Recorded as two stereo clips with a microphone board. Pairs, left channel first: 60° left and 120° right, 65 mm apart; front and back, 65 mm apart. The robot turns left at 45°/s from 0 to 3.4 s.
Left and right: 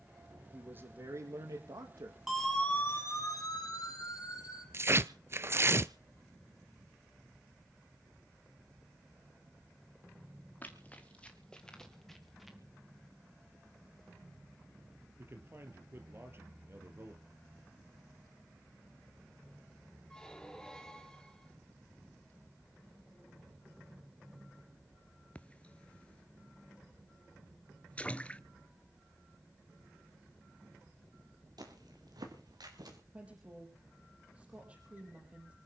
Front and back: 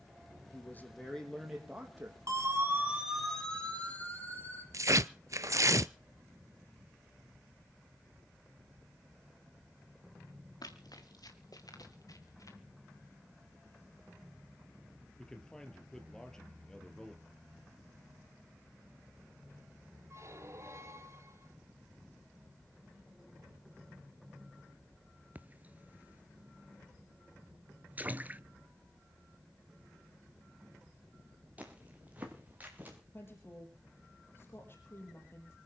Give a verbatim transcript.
He was a very learned doctor. We can find you good lodging in the other villa. Twenty-four Scotch cream muffins.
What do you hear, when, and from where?
0.5 s a man speaking: 50° right, 4.5 m; by 2.2 s 125° right, 4.5 m
2.3 s a siren: 160° left, 3 m; by 4.6 s 55° left, 4.5 m
4.7 s tearing paper: 160° right, 0.5 m
10.6 s running footsteps: 5° right, 3.5 m; by 12.6 s 35° right, 3 m
15.2 s a man speaking: 80° right, 2.5 m
20.1 s a squeak: 140° left, 1.4 m
25.4 s a splash: 125° left, 0.6 m
31.6 s footsteps: 115° right, 4.5 m
33.1 s a woman speaking: 50° right, 4 m